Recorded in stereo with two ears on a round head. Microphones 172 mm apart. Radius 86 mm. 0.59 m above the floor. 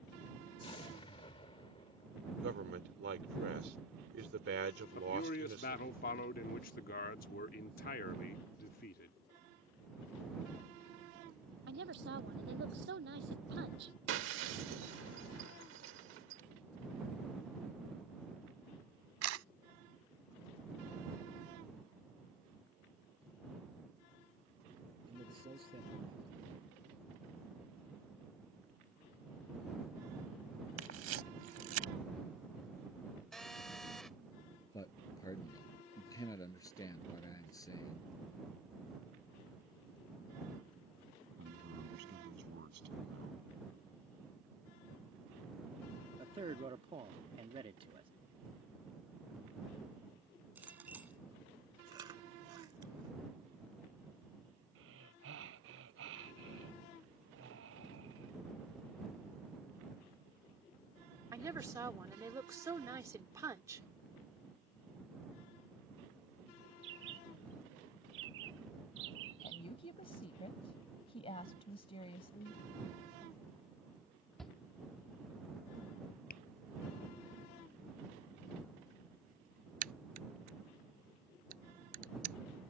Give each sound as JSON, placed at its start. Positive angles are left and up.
{"t": 0.6, "sound": "an explosion", "side_deg": 30}
{"t": 2.4, "sound": "a man speaking", "side_deg": -60}
{"t": 5.0, "sound": "a man speaking", "side_deg": 50}
{"t": 11.7, "sound": "a woman speaking", "side_deg": -60}
{"t": 14.1, "sound": "breaking glass", "side_deg": -70}
{"t": 19.2, "sound": "a camera shutter", "side_deg": -80}
{"t": 25.1, "sound": "a man speaking", "side_deg": -25}
{"t": 30.8, "sound": "a camera shutter", "side_deg": -75}
{"t": 33.3, "sound": "a phone buzzing", "side_deg": 0}
{"t": 34.7, "sound": "a man speaking", "side_deg": 20}
{"t": 41.4, "sound": "a man speaking", "side_deg": -60}
{"t": 46.2, "sound": "a man speaking", "side_deg": -25}
{"t": 50.5, "sound": "a clink", "side_deg": -10}
{"t": 51.9, "sound": "chewing", "side_deg": -20}
{"t": 54.8, "sound": "breathing", "side_deg": -75}
{"t": 61.3, "sound": "a woman speaking", "side_deg": -15}
{"t": 66.8, "sound": "a bird", "side_deg": -70}
{"t": 69.4, "sound": "a woman speaking", "side_deg": 30}
{"t": 74.4, "sound": "a shout", "side_deg": 0}
{"t": 76.3, "sound": "tapping", "side_deg": 50}
{"t": 79.8, "sound": "a crack", "side_deg": -45}